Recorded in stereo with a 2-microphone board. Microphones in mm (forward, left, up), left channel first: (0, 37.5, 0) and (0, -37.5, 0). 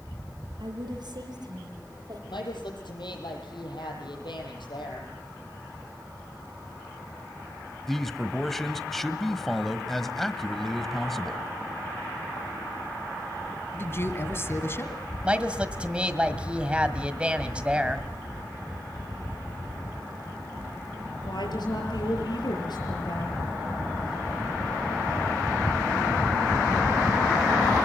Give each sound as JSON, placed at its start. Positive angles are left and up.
{"t": 0.6, "sound": "a woman speaking", "side_deg": -75, "distance_m": 5.5}
{"t": 2.3, "sound": "a woman speaking", "side_deg": 80, "distance_m": 7.0}
{"t": 7.9, "sound": "a man speaking", "side_deg": 0, "distance_m": 1.1}
{"t": 13.7, "sound": "a man speaking", "side_deg": 35, "distance_m": 1.9}
{"t": 15.2, "sound": "a woman speaking", "side_deg": -15, "distance_m": 1.6}
{"t": 21.2, "sound": "a woman speaking", "side_deg": 70, "distance_m": 5.5}